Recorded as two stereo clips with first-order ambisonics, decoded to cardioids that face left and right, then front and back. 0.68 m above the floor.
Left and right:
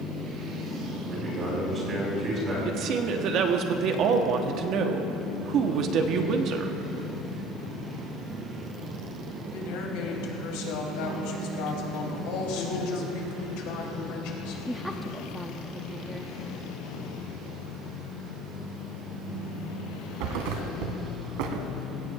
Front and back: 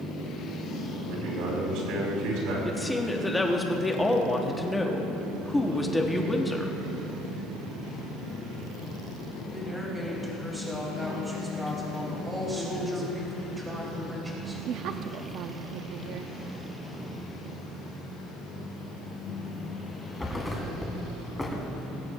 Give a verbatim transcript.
It seemed that that was what they all wanted to know. Who was Debbie Windsor? The arrogated to herself that which was God's among all soldiers of equally tried riches. You have to go find the behavior.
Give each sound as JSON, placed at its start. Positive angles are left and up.
{"t": 1.0, "sound": "a man speaking", "azimuth_deg": -155, "distance_m": 5.0}
{"t": 2.6, "sound": "a woman speaking", "azimuth_deg": -80, "distance_m": 1.1}
{"t": 9.5, "sound": "a woman speaking", "azimuth_deg": 90, "distance_m": 3.0}
{"t": 12.2, "sound": "a man speaking", "azimuth_deg": 100, "distance_m": 3.5}
{"t": 14.7, "sound": "a woman speaking", "azimuth_deg": -175, "distance_m": 0.7}
{"t": 20.2, "sound": "a thud", "azimuth_deg": -85, "distance_m": 1.5}